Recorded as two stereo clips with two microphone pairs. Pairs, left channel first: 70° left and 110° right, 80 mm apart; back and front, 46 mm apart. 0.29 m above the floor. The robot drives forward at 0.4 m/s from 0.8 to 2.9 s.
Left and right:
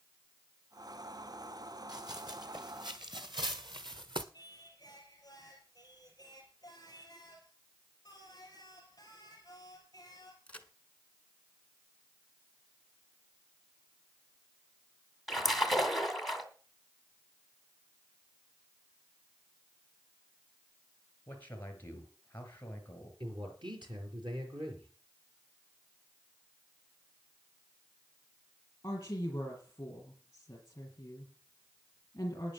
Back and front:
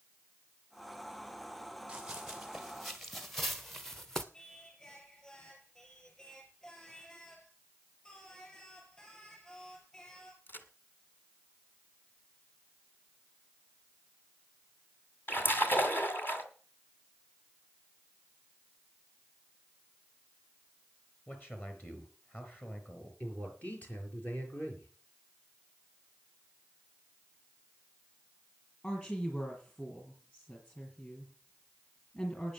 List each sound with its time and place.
1.9 s running footsteps: 75° right, 2.5 m; by 4.2 s 100° right, 1.1 m
4.3 s singing: 110° left, 5.5 m
10.5 s a crack: 145° left, 1.4 m
15.3 s a splash: 160° left, 2.5 m
21.3 s a man speaking: 135° left, 5.5 m
23.2 s a man speaking: 125° right, 5.5 m
28.8 s a woman speaking: 125° left, 5.5 m